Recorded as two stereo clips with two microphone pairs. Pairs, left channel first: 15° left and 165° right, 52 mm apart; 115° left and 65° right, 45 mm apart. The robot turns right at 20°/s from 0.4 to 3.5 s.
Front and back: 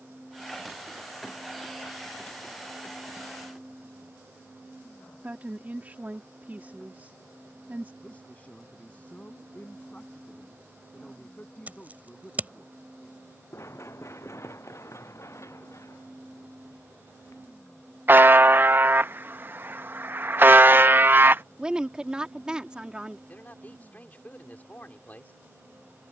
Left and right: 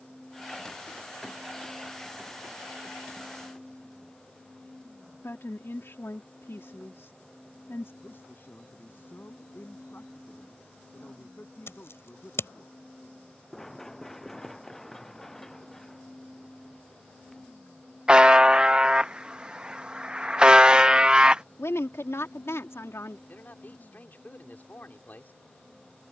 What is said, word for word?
Cut in inch-length pieces and this was shown to be so impracticable that only thirteen votes were voted for. Women could not advance on drawn. Better not eat strange food in this foreigny place.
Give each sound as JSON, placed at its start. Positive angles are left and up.
{"t": 5.2, "sound": "a woman speaking", "azimuth_deg": 135}
{"t": 8.0, "sound": "a man speaking", "azimuth_deg": 75}
{"t": 11.7, "sound": "scissors", "azimuth_deg": 135}
{"t": 13.5, "sound": "running footsteps", "azimuth_deg": 30}
{"t": 18.1, "sound": "a buzzer", "azimuth_deg": -130}
{"t": 21.6, "sound": "a woman speaking", "azimuth_deg": 120}
{"t": 23.3, "sound": "a man speaking", "azimuth_deg": 70}